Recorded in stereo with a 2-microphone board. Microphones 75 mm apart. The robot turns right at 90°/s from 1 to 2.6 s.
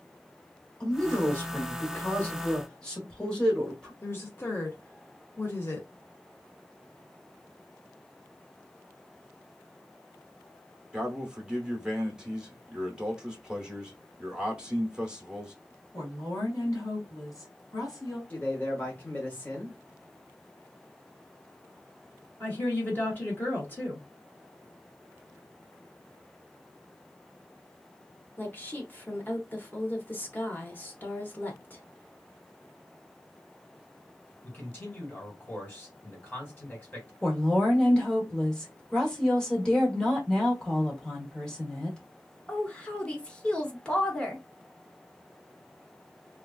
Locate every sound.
0.8 s a man speaking: 10° left (ahead or behind), 1.4 m; by 3.9 s 5° left (ahead or behind), 1.4 m
4.0 s a woman speaking: 25° left (ahead or behind), 0.8 m
10.9 s a man speaking: 10° right (ahead or behind), 1.0 m
15.9 s a woman speaking: 50° left (ahead or behind), 1.9 m
18.3 s a man speaking: 20° left (ahead or behind), 1.1 m
22.4 s a woman speaking: 20° left (ahead or behind), 1.4 m
28.4 s a woman speaking: 20° left (ahead or behind), 1.0 m
34.4 s a man speaking: 25° left (ahead or behind), 1.9 m
37.2 s a woman speaking: 5° left (ahead or behind), 1.3 m
42.5 s a woman speaking: 10° left (ahead or behind), 0.8 m